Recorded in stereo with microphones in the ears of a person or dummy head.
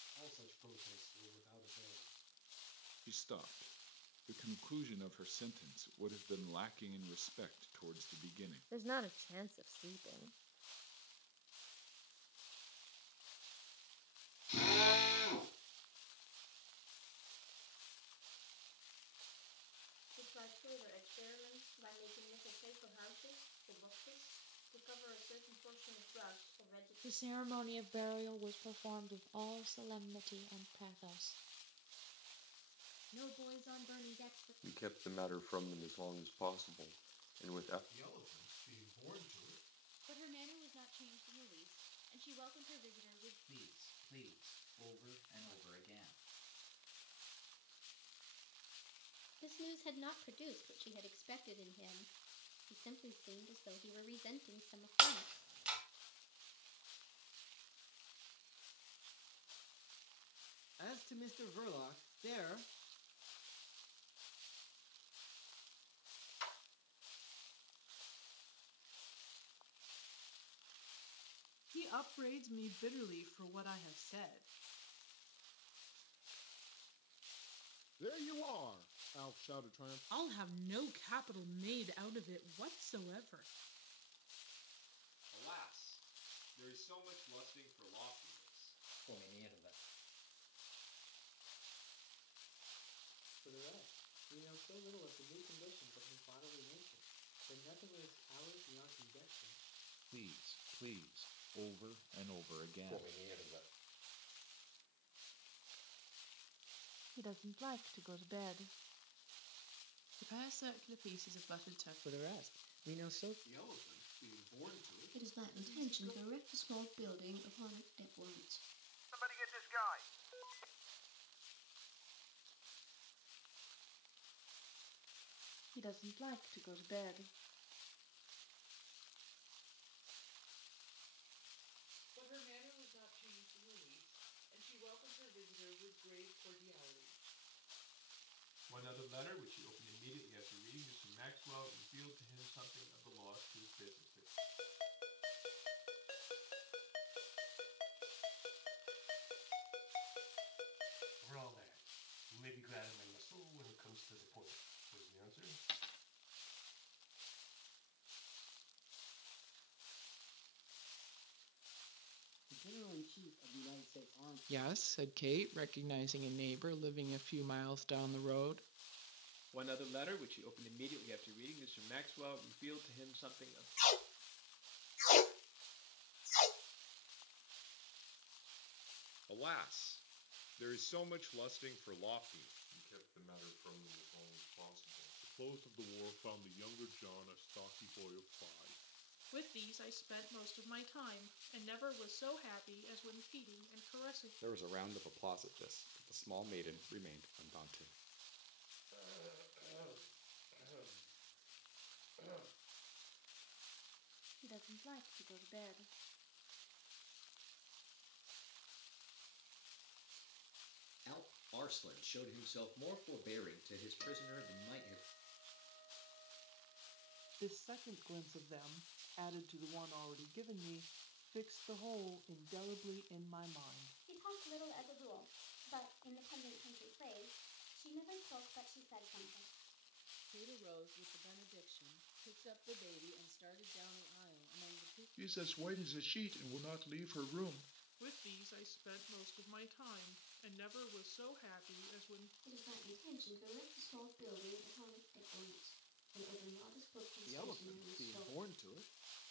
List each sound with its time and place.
0.1 s a man speaking: 5° right (ahead or behind), 7 m
3.1 s a man speaking: 55° right (ahead or behind), 0.8 m
8.7 s a woman speaking: 10° right (ahead or behind), 0.5 m
14.5 s a drill: 35° left (ahead or behind), 6.5 m
20.2 s a woman speaking: 70° left (ahead or behind), 4 m
27.0 s a woman speaking: 25° right (ahead or behind), 1.1 m
33.1 s a woman speaking: 60° left (ahead or behind), 1.8 m
34.6 s a man speaking: 20° left (ahead or behind), 1.1 m
37.9 s a man speaking: 50° left (ahead or behind), 5 m
40.1 s a woman speaking: 30° right (ahead or behind), 2.5 m
43.5 s a man speaking: centre (ahead or behind), 8 m
49.4 s a woman speaking: 35° left (ahead or behind), 2.0 m
55.0 s breaking glass: 10° right (ahead or behind), 2 m
60.8 s a man speaking: 50° left (ahead or behind), 1.1 m
66.4 s a clap: 60° left (ahead or behind), 8 m
71.7 s a woman speaking: 85° left, 1.3 m
78.0 s a man speaking: 25° left (ahead or behind), 0.5 m
80.1 s a woman speaking: 50° right (ahead or behind), 0.8 m
85.3 s a man speaking: 65° left (ahead or behind), 8 m
89.0 s a man speaking: 55° left (ahead or behind), 2 m
93.5 s a man speaking: 40° left (ahead or behind), 2.5 m
100.1 s a man speaking: 25° right (ahead or behind), 0.7 m
102.9 s a man speaking: 20° right (ahead or behind), 3.5 m
107.2 s a woman speaking: 15° right (ahead or behind), 0.7 m
110.2 s a woman speaking: 85° right, 1.1 m
112.0 s a man speaking: 55° right (ahead or behind), 0.8 m
113.5 s a man speaking: 70° left (ahead or behind), 3.5 m
115.1 s a woman speaking: 85° right, 1.9 m
119.1 s a man speaking: 5° left (ahead or behind), 1.2 m
125.8 s a woman speaking: 20° left (ahead or behind), 1.9 m
132.2 s a woman speaking: 30° right (ahead or behind), 5.5 m
138.7 s a man speaking: 10° right (ahead or behind), 7.5 m
144.4 s a ringtone: 40° left (ahead or behind), 1.4 m
151.2 s a man speaking: 5° left (ahead or behind), 7.5 m
155.7 s a dropped coin: 25° left (ahead or behind), 0.6 m
162.5 s a man speaking: 30° left (ahead or behind), 1.2 m
164.5 s a woman speaking: 60° right (ahead or behind), 0.6 m
169.5 s a man speaking: 10° right (ahead or behind), 1.5 m
173.8 s tape being pulled: 40° left (ahead or behind), 0.7 m
179.3 s a man speaking: 60° left (ahead or behind), 0.8 m
182.7 s a man speaking: 85° left, 5 m
185.2 s a man speaking: 55° left (ahead or behind), 1.0 m
189.3 s a woman speaking: 80° left, 1.9 m
194.4 s a man speaking: 35° right (ahead or behind), 1.1 m
198.9 s a cough: 45° right (ahead or behind), 3.5 m
204.4 s a woman speaking: 15° left (ahead or behind), 1.8 m
211.1 s a man speaking: 65° left (ahead or behind), 2.5 m
214.0 s a guitar: 65° left (ahead or behind), 8 m
217.4 s a woman speaking: 30° right (ahead or behind), 1.0 m
224.1 s a woman speaking: 45° left (ahead or behind), 3 m
230.3 s a woman speaking: 35° right (ahead or behind), 1.8 m
235.2 s a man speaking: 5° right (ahead or behind), 1.5 m
238.0 s a woman speaking: 75° left (ahead or behind), 1.5 m
242.4 s a woman speaking: 15° right (ahead or behind), 6.5 m
247.3 s a man speaking: 25° left (ahead or behind), 1.0 m